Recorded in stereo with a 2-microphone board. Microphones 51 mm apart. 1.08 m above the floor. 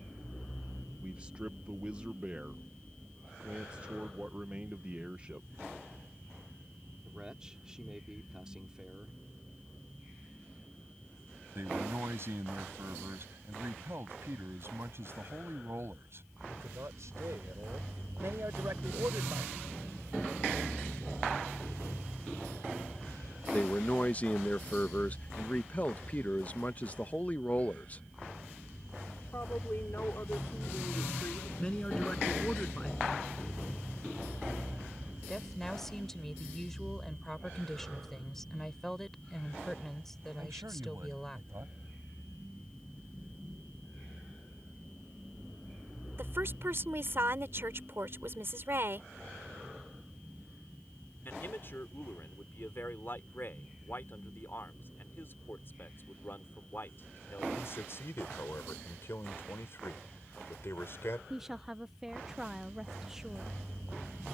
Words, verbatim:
We've stripped the Whizzer bare. Glanced toward what remained of the airship. Wretch, she may be passing fair. They were noisy in their fervors and repelled Peter as much as the holy rollers. They could not stay at all. Many are directly ordered by them. They were noisy in their fervors and repelled Peter as much as the holy rollers. Probably no other food industry. Many are directly ordered by them. Death now seemed to me the usual and proper condition of things, and I felt it an impertinence that I'm I should sure still would, be alive. The first person we saw in the church porch was Missus Ray. An immature Ulleran would be a very light gray, white under the arms, and his court specs would run from white to pale. He succeeded, however, in killing twenty-three, but they were scattered. He shall have a fair trial, rest assured.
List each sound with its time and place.
1.0 s a man speaking: 25° right (ahead or behind)
7.0 s a man speaking: 15° right (ahead or behind)
11.6 s a man speaking: 55° right (ahead or behind)
16.5 s a man speaking: 70° right (ahead or behind)
18.2 s a man speaking: 60° right (ahead or behind)
23.5 s a man speaking: 30° left (ahead or behind)
29.3 s a woman speaking: 45° left (ahead or behind)
31.6 s a man speaking: 20° left (ahead or behind)
35.3 s a woman speaking: 5° left (ahead or behind)
40.4 s a man speaking: 65° right (ahead or behind)
46.2 s a woman speaking: 50° right (ahead or behind)
51.2 s a man speaking: 45° left (ahead or behind)
57.6 s a man speaking: 55° left (ahead or behind)
61.3 s a woman speaking: 10° right (ahead or behind)